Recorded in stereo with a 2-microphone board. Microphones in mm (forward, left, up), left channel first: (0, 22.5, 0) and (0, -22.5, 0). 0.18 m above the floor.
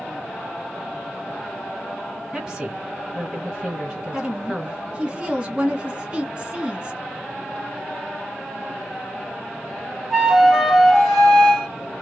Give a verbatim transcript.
Pepsi. Rubbing her fingers against her thumb. He feels one of his feet seized.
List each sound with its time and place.
2.3 s a woman speaking: 15° right (ahead or behind), 1.9 m
4.1 s a woman speaking: 25° right (ahead or behind), 1.6 m
10.1 s a flute: 15° right (ahead or behind), 1.4 m